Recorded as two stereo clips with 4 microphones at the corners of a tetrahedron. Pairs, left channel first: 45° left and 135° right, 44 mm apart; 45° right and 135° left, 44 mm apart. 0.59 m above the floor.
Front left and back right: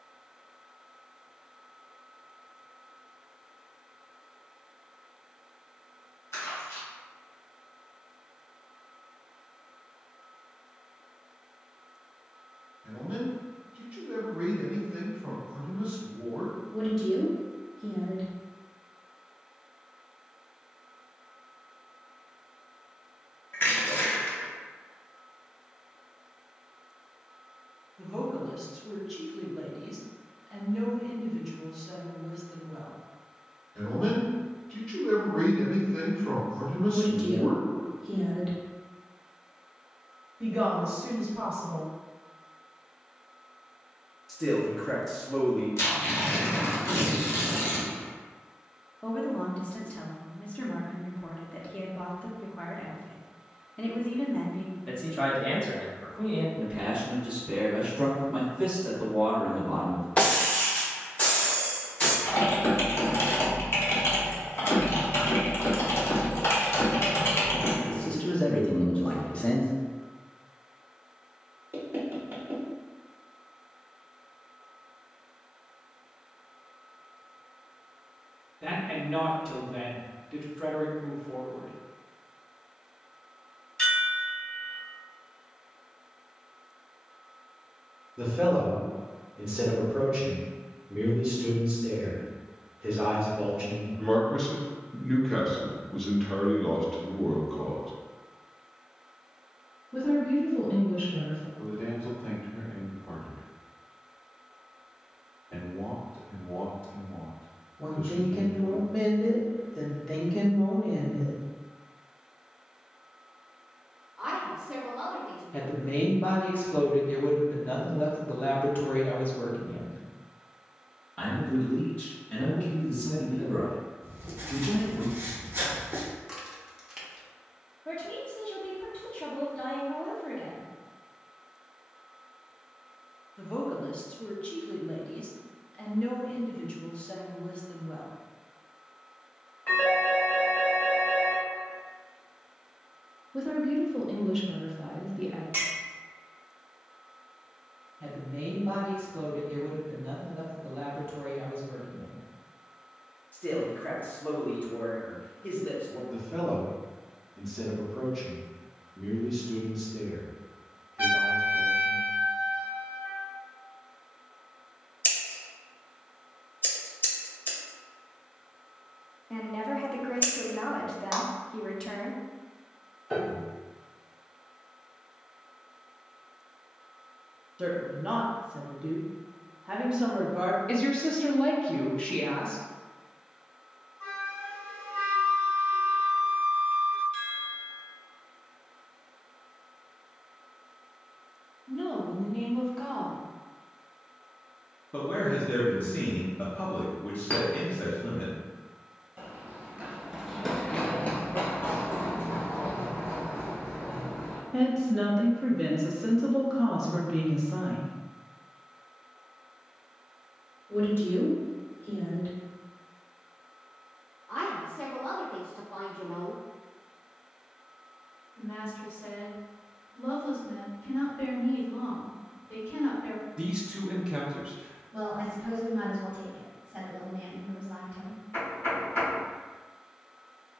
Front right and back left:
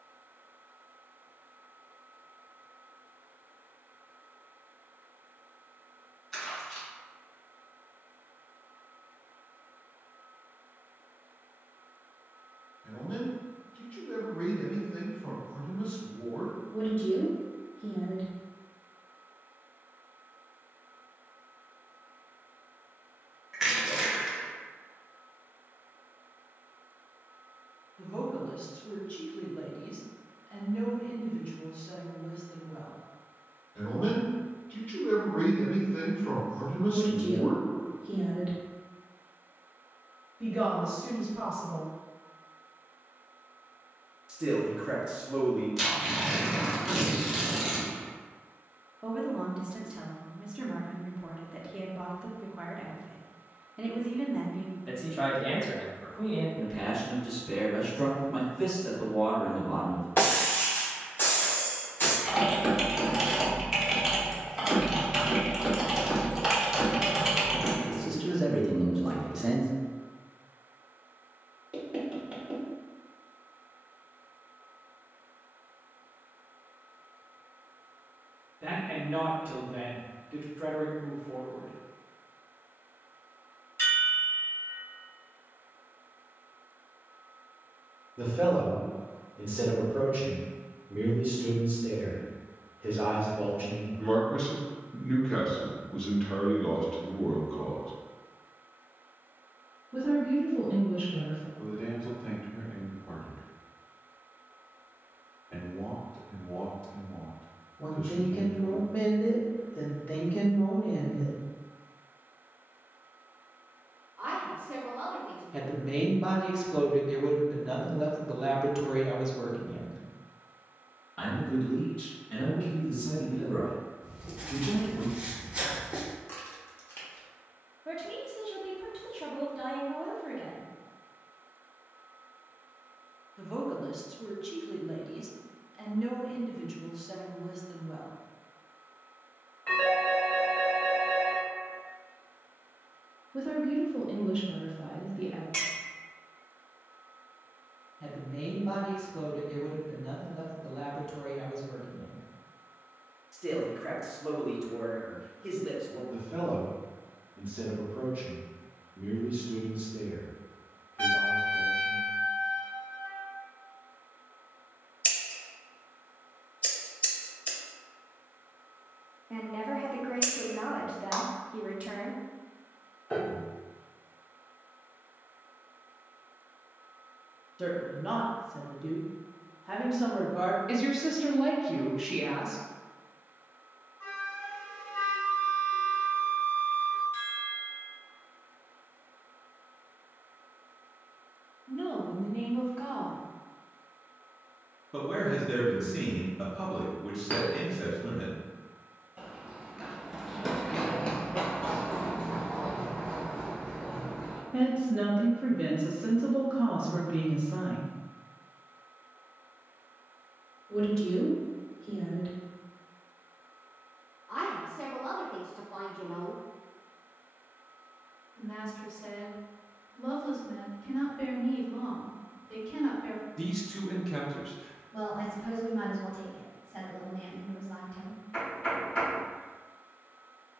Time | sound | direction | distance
6.3 | crumpling | 35° left | 1.9 m
12.8 | a man speaking | 90° right | 1.4 m
16.7 | a woman speaking | 40° right | 0.7 m
23.5 | crushing | 55° left | 0.6 m
28.0 | a woman speaking | 50° right | 0.9 m
33.8 | a man speaking | 25° right | 1.7 m
36.9 | a woman speaking | 145° left | 0.9 m
40.4 | a woman speaking | 165° right | 1.1 m
44.3 | a man speaking | 140° left | 0.7 m
45.8 | tearing paper | 45° left | 1.1 m
49.0 | a woman speaking | 85° left | 0.7 m
54.9 | a man speaking | 15° left | 1.0 m
56.6 | a man speaking | 135° right | 1.2 m
60.2 | breaking glass | 15° right | 1.3 m
62.2 | typing on a keyboard | 55° left | 0.6 m
67.9 | a man speaking | 70° left | 0.6 m
71.7 | knocking | 160° right | 0.7 m
78.6 | a man speaking | 130° left | 0.8 m
83.8 | a chime | 25° right | 1.3 m
88.2 | a man speaking | 155° left | 0.9 m
94.0 | a man speaking | 35° right | 0.6 m
99.9 | a woman speaking | 100° left | 1.1 m
101.6 | a man speaking | 5° left | 1.8 m
107.8 | a woman speaking | 40° right | 1.1 m
114.2 | a woman speaking | 155° left | 1.0 m
115.5 | a woman speaking | 70° left | 0.7 m
121.2 | a man speaking | 5° right | 1.1 m
124.0 | writing | 165° right | 0.7 m
126.2 | a crack | 55° right | 0.7 m
127.8 | a woman speaking | 70° left | 0.7 m
133.4 | a woman speaking | 55° left | 0.6 m
139.7 | a phone ringing | 5° left | 1.8 m
143.3 | a woman speaking | 160° left | 0.6 m
145.5 | a clink | 100° right | 1.0 m
148.0 | a woman speaking | 115° right | 1.4 m
153.3 | a man speaking | 60° left | 0.9 m
156.1 | a man speaking | 135° left | 0.7 m
161.0 | a trumpet | 85° right | 1.0 m
165.0 | scissors | 5° left | 0.5 m
169.3 | a woman speaking | 115° left | 0.6 m
171.1 | a clap | 85° right | 0.7 m
173.1 | a piano | 30° right | 0.7 m
177.6 | a woman speaking | 150° right | 0.6 m
180.7 | a woman speaking | 70° left | 0.6 m
184.0 | a flute | 10° right | 1.8 m
187.1 | a chime | 20° right | 0.9 m
191.7 | a woman speaking | 35° right | 1.0 m
194.9 | a man speaking | 50° left | 0.6 m
197.3 | a clink | 5° right | 0.8 m
199.2 | running footsteps | 170° right | 0.9 m
204.5 | a woman speaking | 145° left | 0.6 m
210.7 | a woman speaking | 20° left | 1.8 m
214.3 | a woman speaking | 5° right | 1.3 m
218.4 | a woman speaking | 25° left | 1.9 m
223.4 | a man speaking | 110° right | 0.6 m
224.9 | a woman speaking | 85° right | 1.4 m
228.3 | knocking | 15° left | 2.0 m